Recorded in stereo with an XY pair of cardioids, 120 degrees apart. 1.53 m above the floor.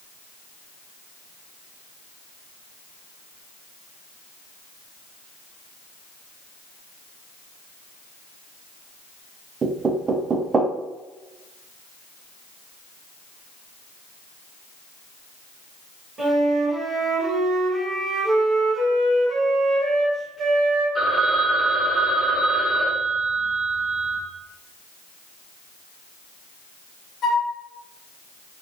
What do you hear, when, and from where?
9.6 s knocking: 35° right, 0.5 m
16.2 s a flute: 30° right, 1.7 m
20.9 s a phone ringing: 15° left, 1.4 m
27.2 s a flute: 40° left, 0.7 m